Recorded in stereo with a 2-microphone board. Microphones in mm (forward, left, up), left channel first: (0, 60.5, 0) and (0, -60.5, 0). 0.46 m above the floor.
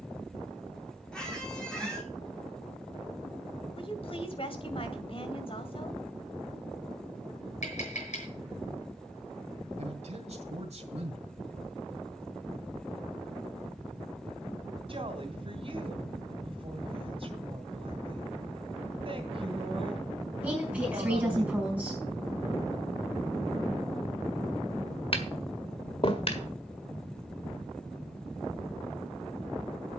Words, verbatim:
Will you please rescue my companions also? And he tilts towards Splendor. Jolly for you, the former answered more quietly. Thank you, Laurel. Enid picked three dozen prawns.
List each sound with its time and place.
1.1 s a squeak: 5° left (ahead or behind), 3 m
3.8 s a woman speaking: 50° left (ahead or behind), 2 m
7.6 s tapping: 80° left, 6 m
9.8 s a man speaking: 65° right (ahead or behind), 2 m
14.9 s a woman speaking: 50° right (ahead or behind), 2.5 m
20.4 s a woman speaking: 15° right (ahead or behind), 4.5 m
25.1 s tapping: 50° left (ahead or behind), 1.6 m